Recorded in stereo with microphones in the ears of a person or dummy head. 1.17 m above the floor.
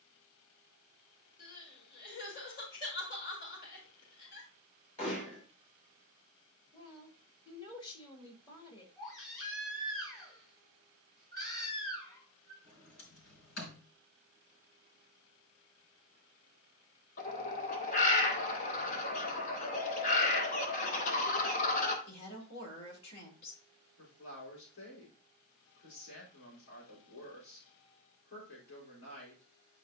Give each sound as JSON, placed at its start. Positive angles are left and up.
{"t": 1.4, "sound": "crying", "side_deg": 60, "distance_m": 4.0}
{"t": 5.0, "sound": "hammering", "side_deg": 40, "distance_m": 6.0}
{"t": 6.7, "sound": "a woman speaking", "side_deg": 30, "distance_m": 3.0}
{"t": 9.0, "sound": "a baby crying", "side_deg": 20, "distance_m": 3.5}
{"t": 12.6, "sound": "a sliding door", "side_deg": 75, "distance_m": 4.0}
{"t": 17.2, "sound": "a bird", "side_deg": 45, "distance_m": 1.5}
{"t": 22.1, "sound": "a woman speaking", "side_deg": 55, "distance_m": 3.5}
{"t": 24.0, "sound": "a woman speaking", "side_deg": 65, "distance_m": 3.5}